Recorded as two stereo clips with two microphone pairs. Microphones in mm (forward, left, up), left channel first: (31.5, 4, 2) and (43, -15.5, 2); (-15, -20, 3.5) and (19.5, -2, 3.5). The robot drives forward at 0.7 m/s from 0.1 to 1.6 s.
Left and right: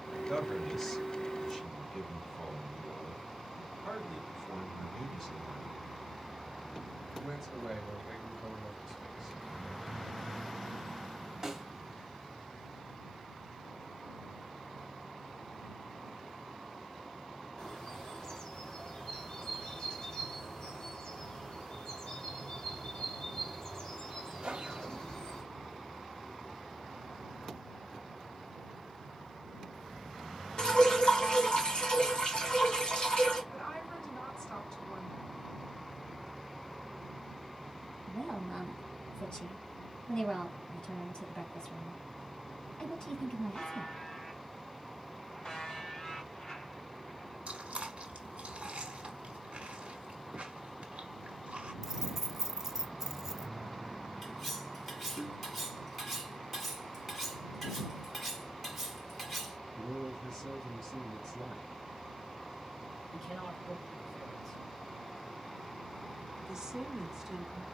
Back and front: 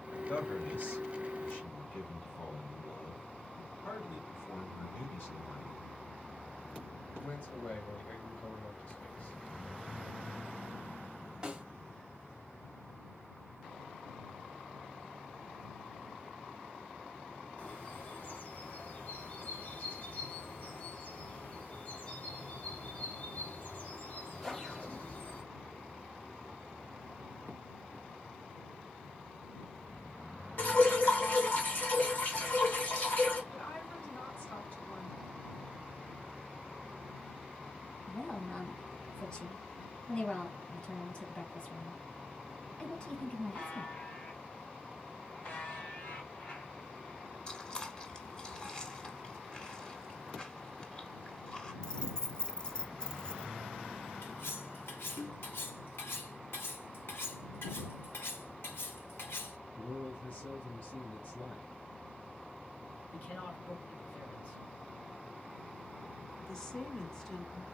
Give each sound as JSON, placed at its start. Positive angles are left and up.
{"t": 0.1, "sound": "a man speaking", "azimuth_deg": -155, "distance_m": 1.5}
{"t": 7.1, "sound": "a man speaking", "azimuth_deg": -125, "distance_m": 1.7}
{"t": 11.4, "sound": "a snare drum", "azimuth_deg": -25, "distance_m": 1.3}
{"t": 17.6, "sound": "a bird", "azimuth_deg": 170, "distance_m": 3.0}
{"t": 24.4, "sound": "a whoosh", "azimuth_deg": -80, "distance_m": 0.9}
{"t": 30.6, "sound": "dripping", "azimuth_deg": 165, "distance_m": 2.5}
{"t": 33.5, "sound": "a woman speaking", "azimuth_deg": 175, "distance_m": 3.0}
{"t": 38.1, "sound": "a woman speaking", "azimuth_deg": 150, "distance_m": 2.0}
{"t": 43.5, "sound": "a buzzer", "azimuth_deg": 175, "distance_m": 2.5}
{"t": 47.5, "sound": "chewing", "azimuth_deg": -85, "distance_m": 1.2}
{"t": 51.8, "sound": "keys jangling", "azimuth_deg": -120, "distance_m": 0.6}
{"t": 54.2, "sound": "cutlery clinking", "azimuth_deg": -155, "distance_m": 1.5}
{"t": 59.8, "sound": "a man speaking", "azimuth_deg": 170, "distance_m": 1.7}
{"t": 63.1, "sound": "a woman speaking", "azimuth_deg": -165, "distance_m": 1.9}
{"t": 66.4, "sound": "a woman speaking", "azimuth_deg": -95, "distance_m": 1.0}